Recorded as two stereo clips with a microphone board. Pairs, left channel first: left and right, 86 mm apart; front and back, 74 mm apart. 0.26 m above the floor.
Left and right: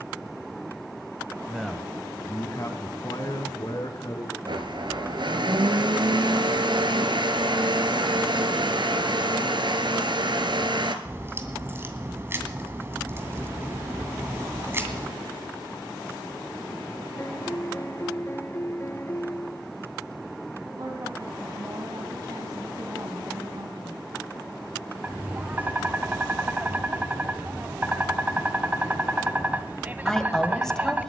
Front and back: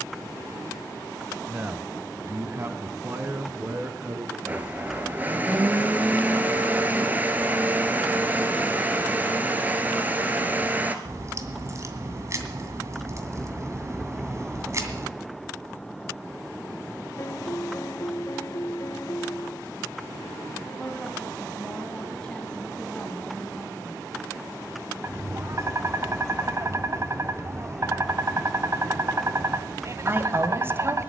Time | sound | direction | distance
1.5 | a man speaking | 155° right | 1.0 m
4.5 | a blender | 115° right | 1.5 m
11.1 | a crack | 145° right | 2 m
17.2 | a piano | 35° left | 0.6 m
20.6 | a woman speaking | 75° right | 2.5 m
25.0 | tapping | 150° right | 1.1 m
30.1 | a woman speaking | 170° left | 1.2 m